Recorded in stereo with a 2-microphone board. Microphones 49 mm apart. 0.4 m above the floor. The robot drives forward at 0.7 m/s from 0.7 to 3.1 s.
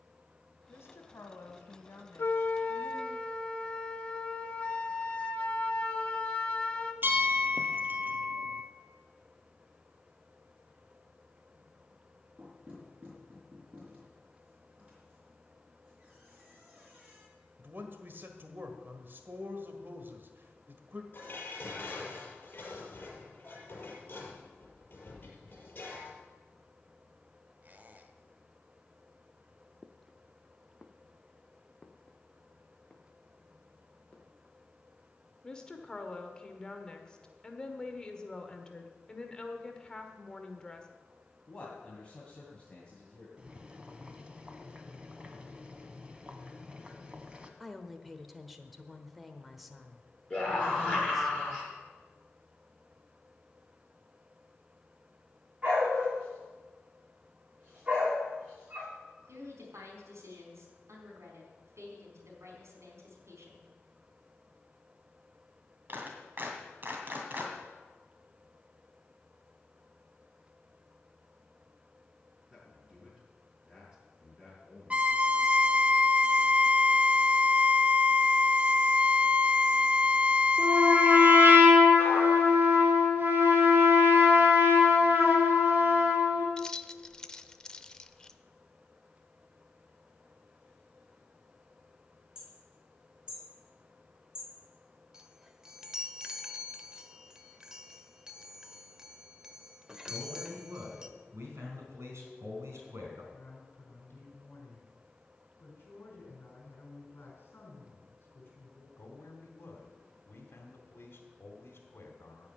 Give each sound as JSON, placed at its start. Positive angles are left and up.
{"t": 0.7, "sound": "a woman speaking", "side_deg": 65, "distance_m": 2.0}
{"t": 2.2, "sound": "a flute", "side_deg": 55, "distance_m": 0.5}
{"t": 7.0, "sound": "a bell", "side_deg": -45, "distance_m": 1.6}
{"t": 12.4, "sound": "knocking", "side_deg": -30, "distance_m": 4.5}
{"t": 17.6, "sound": "a man speaking", "side_deg": -45, "distance_m": 1.6}
{"t": 21.1, "sound": "dishes clattering", "side_deg": 40, "distance_m": 5.0}
{"t": 27.6, "sound": "a squeak", "side_deg": -40, "distance_m": 1.1}
{"t": 29.8, "sound": "footsteps", "side_deg": 0, "distance_m": 0.8}
{"t": 35.4, "sound": "a woman speaking", "side_deg": 15, "distance_m": 1.4}
{"t": 41.5, "sound": "a man speaking", "side_deg": 20, "distance_m": 2.5}
{"t": 43.4, "sound": "boiling", "side_deg": -25, "distance_m": 1.3}
{"t": 47.6, "sound": "a woman speaking", "side_deg": 0, "distance_m": 1.1}
{"t": 50.3, "sound": "a scream", "side_deg": 20, "distance_m": 5.5}
{"t": 55.6, "sound": "a dog barking", "side_deg": -35, "distance_m": 7.5}
{"t": 59.2, "sound": "a woman speaking", "side_deg": -70, "distance_m": 4.0}
{"t": 65.9, "sound": "a clap", "side_deg": -45, "distance_m": 2.5}
{"t": 72.5, "sound": "a man speaking", "side_deg": -5, "distance_m": 4.5}
{"t": 74.9, "sound": "a violin", "side_deg": -30, "distance_m": 0.6}
{"t": 80.6, "sound": "a trumpet", "side_deg": -45, "distance_m": 3.5}
{"t": 86.6, "sound": "keys jangling", "side_deg": 15, "distance_m": 0.6}
{"t": 92.3, "sound": "hammering", "side_deg": -20, "distance_m": 5.0}
{"t": 95.1, "sound": "a chime", "side_deg": -15, "distance_m": 0.8}
{"t": 100.1, "sound": "a man speaking", "side_deg": -75, "distance_m": 4.5}
{"t": 103.3, "sound": "a woman speaking", "side_deg": 45, "distance_m": 5.5}
{"t": 109.0, "sound": "a man speaking", "side_deg": 50, "distance_m": 2.5}